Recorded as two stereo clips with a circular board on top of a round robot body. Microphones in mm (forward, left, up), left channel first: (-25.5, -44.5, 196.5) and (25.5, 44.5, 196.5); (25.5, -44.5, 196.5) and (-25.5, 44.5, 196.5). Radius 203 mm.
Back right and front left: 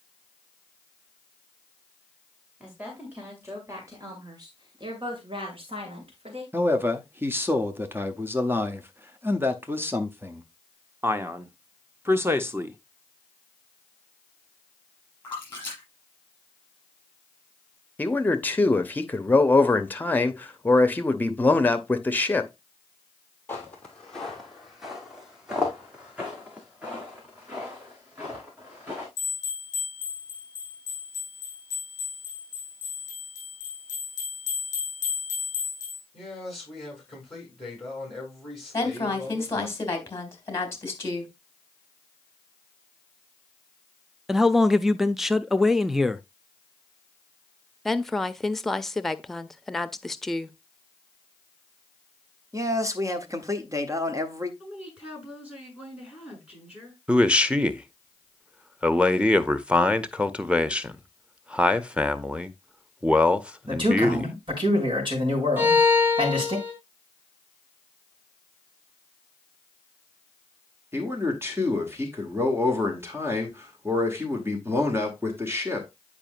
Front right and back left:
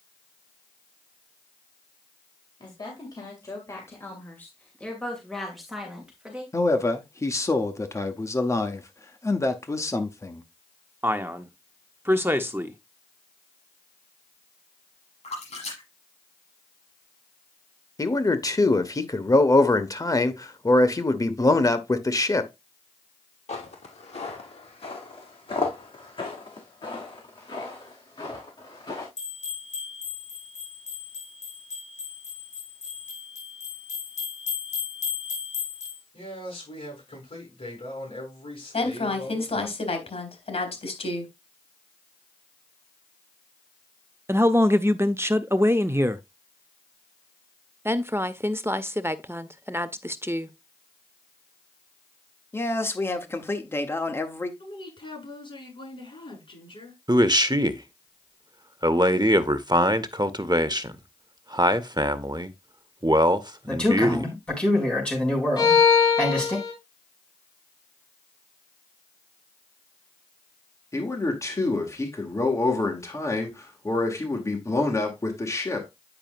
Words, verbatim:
As Beth and Kenneth drove back to Elmhurst, they were both rather silent, for they... However, he saw that I was alive, and that was something. Ion. Precisely. He wondered, too, if he could row over in time, or if he would be blown up with the ship. Yes, we have complete data on every state. Then fry thin slices of eggplant and add to the stew. And how long have you been shut away in here? Then fry thin slices of eggplant and add to the stew. Yes, we have complete data on every... How many tableaus are you going to have, Ginger? Who is she? A lady of refined cultivation, high family, wealth, and beauty. The toucan, peculiar to the New World, and distinct... He wondered, too, if he could row over in time, or if he would be blown up with the ship.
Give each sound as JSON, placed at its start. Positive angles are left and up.
{"t": 2.6, "sound": "a woman speaking", "azimuth_deg": -20, "distance_m": 3.0}
{"t": 6.5, "sound": "a man speaking", "azimuth_deg": -5, "distance_m": 1.1}
{"t": 11.0, "sound": "a man speaking", "azimuth_deg": 90, "distance_m": 1.2}
{"t": 15.2, "sound": "a splash", "azimuth_deg": -50, "distance_m": 6.0}
{"t": 18.0, "sound": "a man speaking", "azimuth_deg": -60, "distance_m": 1.2}
{"t": 23.5, "sound": "footsteps", "azimuth_deg": -50, "distance_m": 1.0}
{"t": 29.2, "sound": "a bell", "azimuth_deg": -60, "distance_m": 5.0}
{"t": 36.1, "sound": "a man speaking", "azimuth_deg": -30, "distance_m": 7.0}
{"t": 38.7, "sound": "a woman speaking", "azimuth_deg": -55, "distance_m": 2.5}
{"t": 44.3, "sound": "a man speaking", "azimuth_deg": 140, "distance_m": 0.8}
{"t": 47.9, "sound": "a woman speaking", "azimuth_deg": 155, "distance_m": 0.8}
{"t": 52.5, "sound": "a man speaking", "azimuth_deg": 5, "distance_m": 1.3}
{"t": 54.6, "sound": "a woman speaking", "azimuth_deg": -20, "distance_m": 7.0}
{"t": 57.1, "sound": "a man speaking", "azimuth_deg": 135, "distance_m": 0.9}
{"t": 63.7, "sound": "a man speaking", "azimuth_deg": 20, "distance_m": 4.0}
{"t": 65.6, "sound": "a violin", "azimuth_deg": -10, "distance_m": 3.0}
{"t": 70.9, "sound": "a man speaking", "azimuth_deg": -5, "distance_m": 2.5}